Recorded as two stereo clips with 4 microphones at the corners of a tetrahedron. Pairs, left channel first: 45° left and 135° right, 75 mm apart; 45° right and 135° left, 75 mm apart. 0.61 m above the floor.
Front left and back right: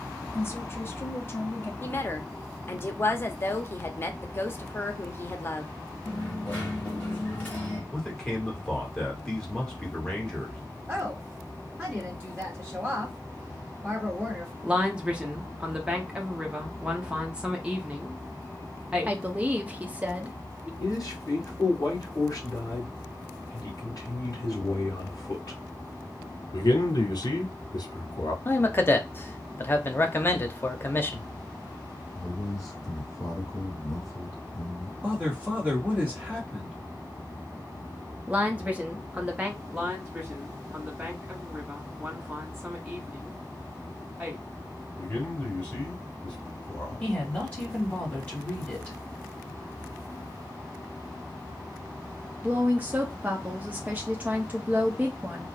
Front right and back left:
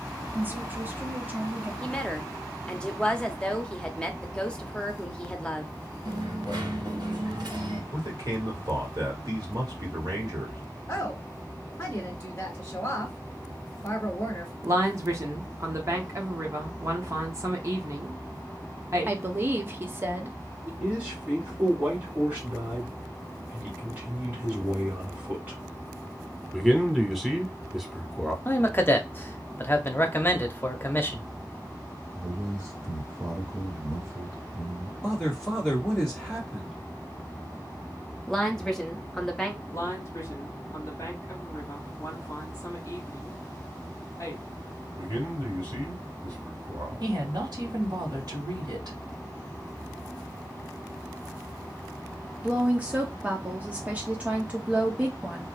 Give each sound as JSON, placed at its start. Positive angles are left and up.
{"t": 0.3, "sound": "a woman speaking", "azimuth_deg": 85, "distance_m": 0.8}
{"t": 1.8, "sound": "a woman speaking", "azimuth_deg": 20, "distance_m": 0.8}
{"t": 6.0, "sound": "a dropped coin", "azimuth_deg": 115, "distance_m": 2.0}
{"t": 7.9, "sound": "a man speaking", "azimuth_deg": 125, "distance_m": 1.9}
{"t": 10.9, "sound": "a woman speaking", "azimuth_deg": -95, "distance_m": 1.2}
{"t": 14.6, "sound": "a woman speaking", "azimuth_deg": 155, "distance_m": 1.0}
{"t": 19.1, "sound": "a woman speaking", "azimuth_deg": 170, "distance_m": 0.7}
{"t": 20.8, "sound": "a man speaking", "azimuth_deg": 75, "distance_m": 2.0}
{"t": 26.5, "sound": "a man speaking", "azimuth_deg": 50, "distance_m": 1.3}
{"t": 28.4, "sound": "a man speaking", "azimuth_deg": 0, "distance_m": 0.7}
{"t": 32.1, "sound": "a man speaking", "azimuth_deg": 85, "distance_m": 2.5}
{"t": 35.0, "sound": "a man speaking", "azimuth_deg": -110, "distance_m": 1.2}
{"t": 38.3, "sound": "a woman speaking", "azimuth_deg": -110, "distance_m": 0.6}
{"t": 39.7, "sound": "a woman speaking", "azimuth_deg": -70, "distance_m": 1.5}
{"t": 45.0, "sound": "a man speaking", "azimuth_deg": 105, "distance_m": 3.0}
{"t": 47.0, "sound": "a woman speaking", "azimuth_deg": 115, "distance_m": 1.9}
{"t": 52.4, "sound": "a woman speaking", "azimuth_deg": -175, "distance_m": 0.6}